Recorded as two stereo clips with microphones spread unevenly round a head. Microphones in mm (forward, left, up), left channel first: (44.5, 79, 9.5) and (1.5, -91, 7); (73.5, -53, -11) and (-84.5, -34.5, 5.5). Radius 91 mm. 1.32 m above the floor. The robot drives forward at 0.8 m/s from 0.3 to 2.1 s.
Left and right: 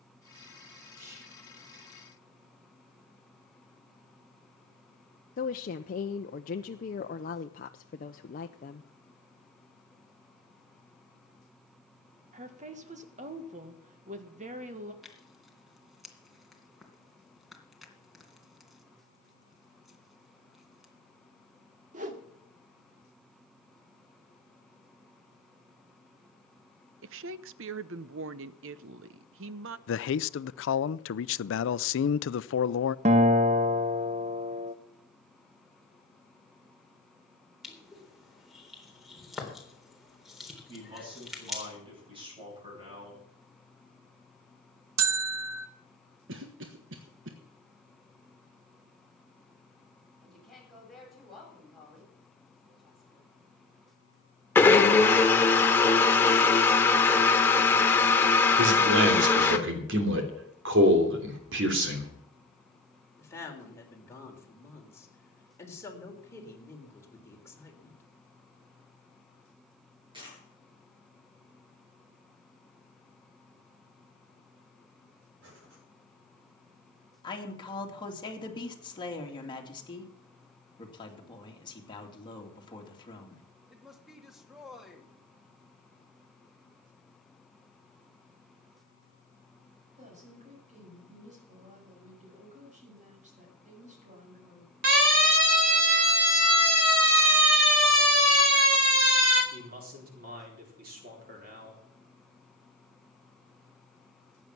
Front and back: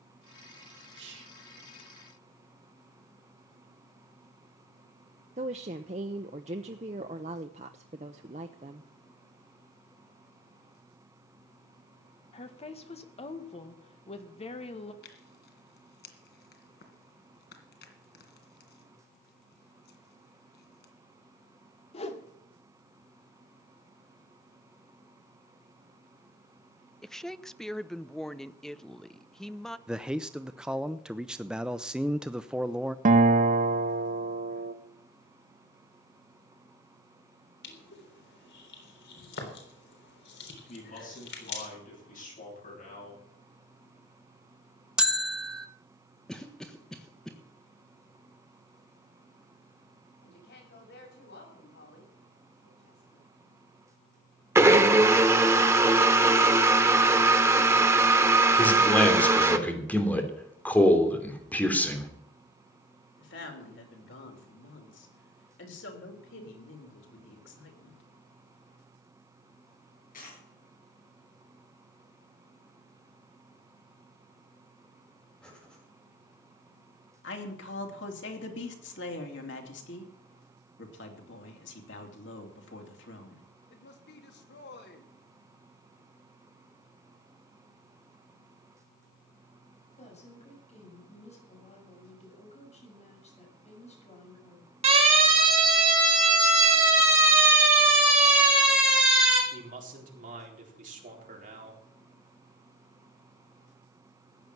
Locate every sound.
0.9 s whispering: straight behind, 3 m
5.4 s a woman speaking: 115° left, 0.6 m
12.3 s a woman speaking: 55° right, 1.6 m
15.0 s tearing paper: 15° right, 2.5 m
21.9 s a whoosh: 60° right, 1.8 m
27.0 s a woman speaking: 95° right, 0.7 m
29.9 s a man speaking: 85° left, 0.5 m
33.0 s a guitar: 160° right, 0.8 m
37.6 s crushing: 15° right, 3.5 m
40.7 s a man speaking: 40° right, 9.5 m
45.0 s a bell: 105° right, 1.1 m
46.3 s a cough: 95° right, 1.4 m
50.2 s a woman speaking: 15° right, 8.5 m
54.5 s a blender: 135° left, 1.0 m
58.6 s a man speaking: 90° right, 3 m
63.2 s a woman speaking: straight ahead, 3.5 m
70.1 s a dropped coin: 40° right, 9.5 m
75.4 s breathing: 90° right, 7.5 m
77.2 s a man speaking: 10° left, 2.5 m
83.7 s a man speaking: 15° right, 2.5 m
90.0 s a woman speaking: 55° right, 7 m
94.8 s a siren: 135° right, 5 m; by 99.4 s 100° right, 7 m
99.5 s a man speaking: 150° right, 4 m